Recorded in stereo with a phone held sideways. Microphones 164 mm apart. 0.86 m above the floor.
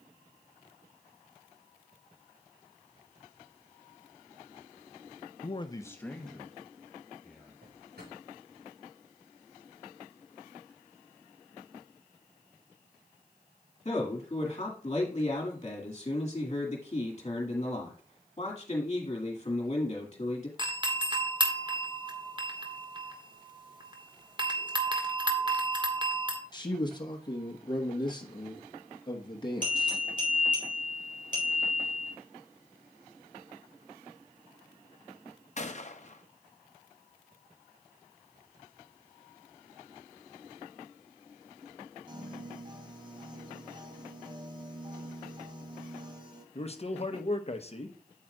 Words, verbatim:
Who are these strangers? Toad, who had hopped lightly out of bed as soon as he heard the key turned in the lock, watched him eagerly from the window till he did. She was talking reminiscently of the dance. You're still hard at work, I see.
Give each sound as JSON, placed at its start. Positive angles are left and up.
{"t": 5.4, "sound": "a man speaking", "side_deg": 35, "distance_m": 0.6}
{"t": 7.6, "sound": "a drawer", "side_deg": -80, "distance_m": 6.0}
{"t": 13.8, "sound": "a man speaking", "side_deg": 35, "distance_m": 1.9}
{"t": 20.6, "sound": "a doorbell", "side_deg": -30, "distance_m": 1.3}
{"t": 26.5, "sound": "a man speaking", "side_deg": 25, "distance_m": 1.1}
{"t": 29.6, "sound": "a bell", "side_deg": -55, "distance_m": 4.0}
{"t": 35.6, "sound": "a gunshot", "side_deg": 45, "distance_m": 0.8}
{"t": 42.1, "sound": "a piano", "side_deg": -30, "distance_m": 0.9}
{"t": 46.5, "sound": "a man speaking", "side_deg": 40, "distance_m": 0.9}